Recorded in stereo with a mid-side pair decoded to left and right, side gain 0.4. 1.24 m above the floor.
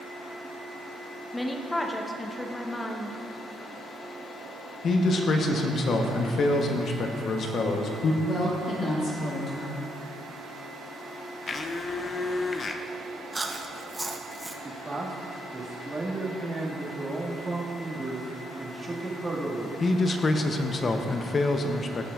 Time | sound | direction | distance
1.3 | a woman speaking | 25° left | 0.9 m
4.8 | a man speaking | 65° left | 0.9 m
8.2 | a woman speaking | 65° left | 1.6 m
11.5 | a blender | 45° left | 0.6 m
13.3 | chewing | 20° right | 0.8 m
14.6 | a man speaking | 25° right | 1.9 m
19.8 | a man speaking | 45° left | 0.7 m